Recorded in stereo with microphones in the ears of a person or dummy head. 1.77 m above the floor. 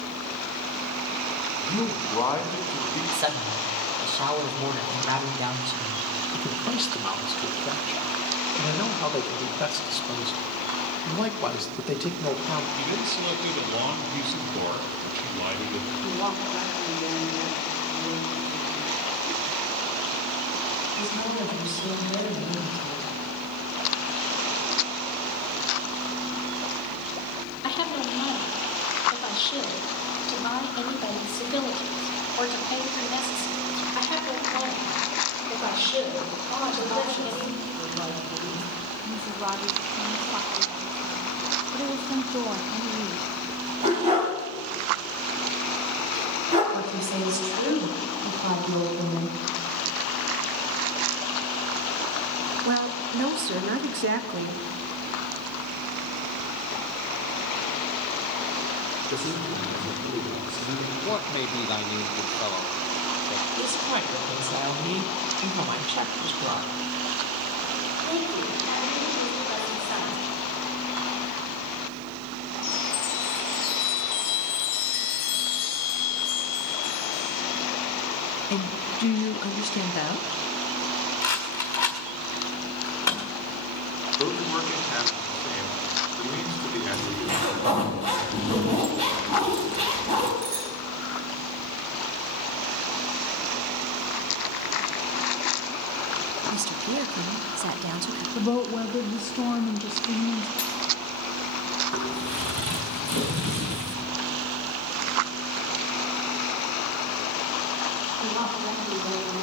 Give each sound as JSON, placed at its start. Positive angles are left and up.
{"t": 1.6, "sound": "a man speaking", "side_deg": 15, "distance_m": 2.5}
{"t": 3.1, "sound": "a man speaking", "side_deg": -20, "distance_m": 2.0}
{"t": 6.3, "sound": "a man speaking", "side_deg": 0, "distance_m": 1.2}
{"t": 12.8, "sound": "a man speaking", "side_deg": -45, "distance_m": 2.5}
{"t": 16.0, "sound": "a woman speaking", "side_deg": -15, "distance_m": 3.0}
{"t": 20.9, "sound": "a woman speaking", "side_deg": -55, "distance_m": 8.0}
{"t": 27.6, "sound": "a woman speaking", "side_deg": 25, "distance_m": 1.6}
{"t": 34.0, "sound": "a woman speaking", "side_deg": -15, "distance_m": 6.0}
{"t": 36.5, "sound": "a man speaking", "side_deg": -10, "distance_m": 6.5}
{"t": 39.0, "sound": "a woman speaking", "side_deg": -10, "distance_m": 0.6}
{"t": 43.8, "sound": "a dog barking", "side_deg": -30, "distance_m": 5.0}
{"t": 46.7, "sound": "a woman speaking", "side_deg": -85, "distance_m": 7.0}
{"t": 52.6, "sound": "a woman speaking", "side_deg": -60, "distance_m": 0.9}
{"t": 59.1, "sound": "a man speaking", "side_deg": -50, "distance_m": 4.0}
{"t": 61.0, "sound": "a man speaking", "side_deg": 25, "distance_m": 0.7}
{"t": 63.6, "sound": "a woman speaking", "side_deg": -30, "distance_m": 1.0}
{"t": 68.1, "sound": "a woman speaking", "side_deg": -80, "distance_m": 4.5}
{"t": 72.6, "sound": "a chime", "side_deg": 45, "distance_m": 1.4}
{"t": 78.5, "sound": "a woman speaking", "side_deg": 50, "distance_m": 0.7}
{"t": 81.2, "sound": "a rattle", "side_deg": 15, "distance_m": 1.7}
{"t": 84.2, "sound": "a man speaking", "side_deg": 0, "distance_m": 2.0}
{"t": 86.9, "sound": "a zipper", "side_deg": -35, "distance_m": 4.0}
{"t": 90.4, "sound": "a bicycle bell", "side_deg": -80, "distance_m": 10.0}
{"t": 96.5, "sound": "a woman speaking", "side_deg": -70, "distance_m": 0.5}
{"t": 98.3, "sound": "a woman speaking", "side_deg": 15, "distance_m": 1.2}
{"t": 100.6, "sound": "a dropped coin", "side_deg": 15, "distance_m": 5.0}
{"t": 101.9, "sound": "footsteps", "side_deg": -65, "distance_m": 6.5}
{"t": 108.2, "sound": "a woman speaking", "side_deg": -40, "distance_m": 7.0}